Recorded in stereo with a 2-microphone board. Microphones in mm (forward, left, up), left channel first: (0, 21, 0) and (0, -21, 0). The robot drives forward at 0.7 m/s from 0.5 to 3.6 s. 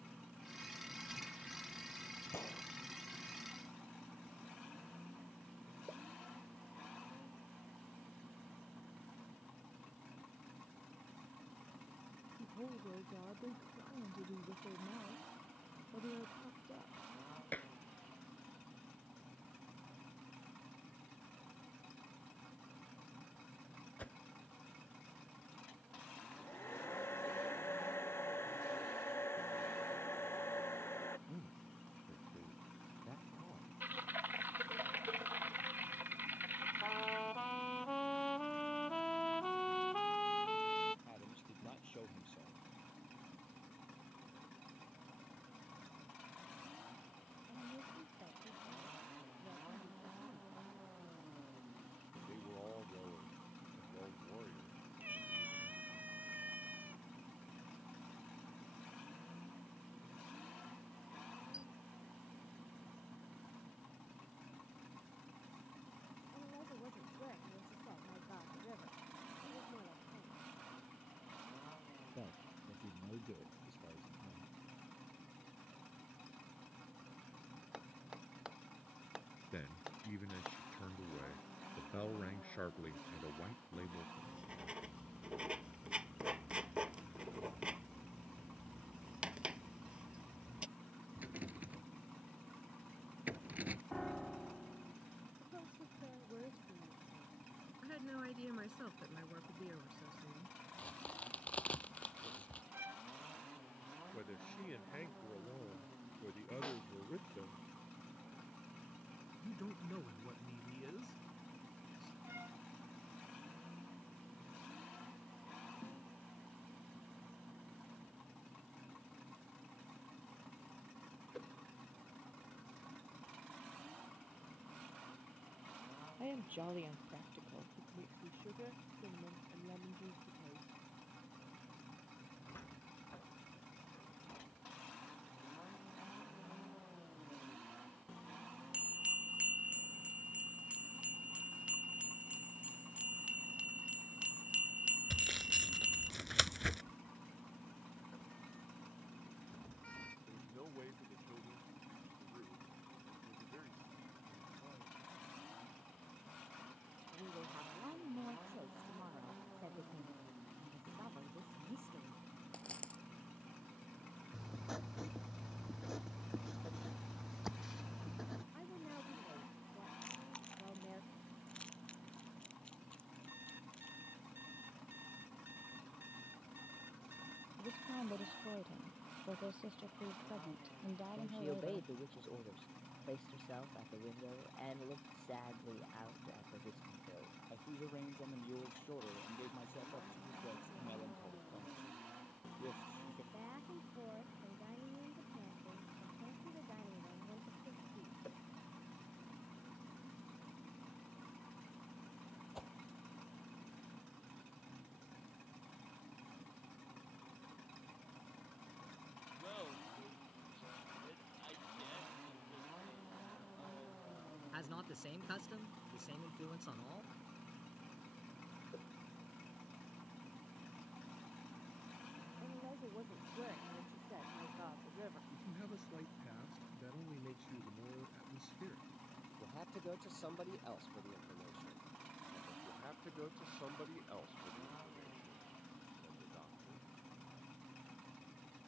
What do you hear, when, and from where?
2.3 s a gunshot: 70° left (ahead or behind)
5.9 s a pop: 70° right (ahead or behind)
12.4 s a woman speaking: 10° right (ahead or behind)
17.5 s dishes clattering: 45° left (ahead or behind)
24.0 s a whoosh: 40° left (ahead or behind)
26.2 s a hair dryer: 70° left (ahead or behind)
31.3 s a man speaking: centre (ahead or behind)
33.8 s typing on a keyboard: 50° right (ahead or behind)
36.8 s a trumpet: 15° left (ahead or behind)
41.0 s a man speaking: 25° left (ahead or behind)
47.5 s a woman speaking: 60° right (ahead or behind)
52.2 s a man speaking: 30° left (ahead or behind)
55.0 s a cat meowing: 45° right (ahead or behind)
61.5 s a squeak: 25° right (ahead or behind)
66.3 s a woman speaking: 75° left (ahead or behind)
72.2 s a man speaking: 5° right (ahead or behind)
77.7 s hammering: 20° right (ahead or behind)
79.5 s a man speaking: 35° left (ahead or behind)
84.2 s writing: 25° right (ahead or behind)
91.2 s a rattle: 45° right (ahead or behind)
93.9 s a piano: 5° left (ahead or behind)
95.4 s a woman speaking: 30° right (ahead or behind)
97.8 s a woman speaking: 20° right (ahead or behind)
100.8 s a crack: 35° left (ahead or behind)
102.7 s a violin: 60° right (ahead or behind)
104.1 s a man speaking: 25° left (ahead or behind)
106.6 s a snare drum: 25° left (ahead or behind)
109.4 s a man speaking: centre (ahead or behind)
112.2 s a violin: 65° right (ahead or behind)
115.8 s a snare drum: 60° left (ahead or behind)
121.3 s a whoosh: 5° left (ahead or behind)
126.2 s a woman speaking: 40° right (ahead or behind)
127.9 s a woman speaking: 60° right (ahead or behind)
132.3 s a cupboard door: 70° left (ahead or behind)
138.7 s a bell: 25° right (ahead or behind)
145.1 s sawing: centre (ahead or behind)
146.9 s a sliding door: 30° left (ahead or behind)
150.3 s a man speaking: 65° right (ahead or behind)
157.1 s a woman speaking: 80° right
162.5 s a dropped coin: 30° left (ahead or behind)
164.3 s writing: 10° right (ahead or behind)
168.5 s a woman speaking: 5° left (ahead or behind)
170.0 s chewing: 25° left (ahead or behind)
173.3 s an alarm clock: 60° right (ahead or behind)
177.6 s a woman speaking: 30° right (ahead or behind)
181.2 s a man speaking: 15° left (ahead or behind)
187.5 s a man speaking: 55° left (ahead or behind)
193.3 s a woman speaking: 45° right (ahead or behind)
198.2 s a whoosh: 55° left (ahead or behind)
202.6 s a whoosh: 10° right (ahead or behind)
209.4 s laughter: 20° left (ahead or behind)
214.5 s a man speaking: 10° right (ahead or behind)
218.7 s a whoosh: 70° left (ahead or behind)
222.4 s a woman speaking: 70° right (ahead or behind)
225.3 s a man speaking: 15° right (ahead or behind)
229.4 s a man speaking: centre (ahead or behind)
232.6 s a man speaking: 30° right (ahead or behind)